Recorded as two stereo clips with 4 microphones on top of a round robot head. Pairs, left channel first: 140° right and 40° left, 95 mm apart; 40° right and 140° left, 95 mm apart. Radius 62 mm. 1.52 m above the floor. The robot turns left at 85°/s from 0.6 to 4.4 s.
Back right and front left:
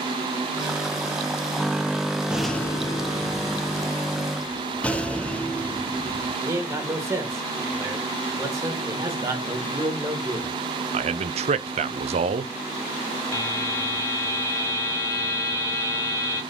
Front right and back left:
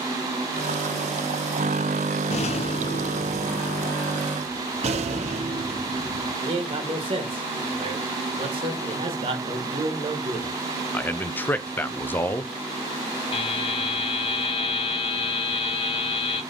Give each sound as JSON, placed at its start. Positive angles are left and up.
{"t": 2.3, "sound": "a rattle", "azimuth_deg": -40, "distance_m": 1.0}
{"t": 6.4, "sound": "a man speaking", "azimuth_deg": 100, "distance_m": 2.0}
{"t": 10.9, "sound": "a man speaking", "azimuth_deg": 30, "distance_m": 0.6}
{"t": 13.3, "sound": "a buzzer", "azimuth_deg": -80, "distance_m": 1.7}